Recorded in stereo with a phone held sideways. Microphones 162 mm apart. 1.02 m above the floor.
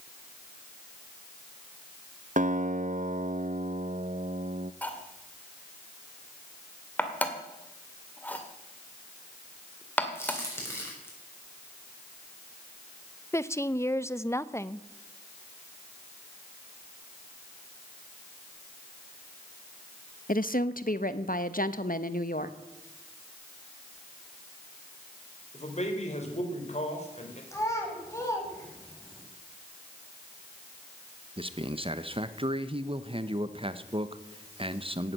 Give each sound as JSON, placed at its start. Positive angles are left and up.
{"t": 2.4, "sound": "a guitar", "side_deg": -55, "distance_m": 0.6}
{"t": 4.8, "sound": "cutlery clinking", "side_deg": 10, "distance_m": 2.0}
{"t": 10.2, "sound": "a crack", "side_deg": 15, "distance_m": 6.5}
{"t": 13.3, "sound": "a woman speaking", "side_deg": 15, "distance_m": 0.6}
{"t": 20.3, "sound": "a woman speaking", "side_deg": 60, "distance_m": 1.0}
{"t": 25.5, "sound": "a man speaking", "side_deg": 45, "distance_m": 4.0}
{"t": 27.5, "sound": "a child speaking", "side_deg": 20, "distance_m": 5.0}
{"t": 31.4, "sound": "a man speaking", "side_deg": -35, "distance_m": 1.0}